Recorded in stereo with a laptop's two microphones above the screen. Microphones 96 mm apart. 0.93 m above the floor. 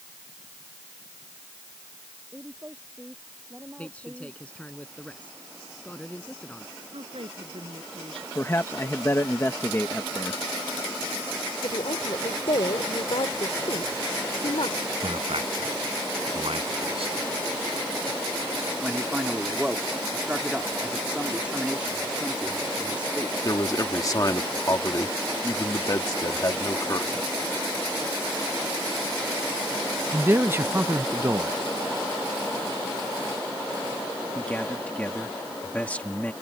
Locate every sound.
2.3 s a woman speaking: 20° right (ahead or behind); by 4.5 s 15° right (ahead or behind)
3.8 s a man speaking: 15° left (ahead or behind)
6.9 s a woman speaking: 75° right (ahead or behind)
8.3 s a man speaking: 25° left (ahead or behind)
11.6 s a woman speaking: 70° left (ahead or behind)
15.0 s a man speaking: 80° right
18.8 s a man speaking: 15° right (ahead or behind)
23.4 s a man speaking: 40° left (ahead or behind)
30.1 s a man speaking: 25° right (ahead or behind)
34.4 s a man speaking: 15° left (ahead or behind)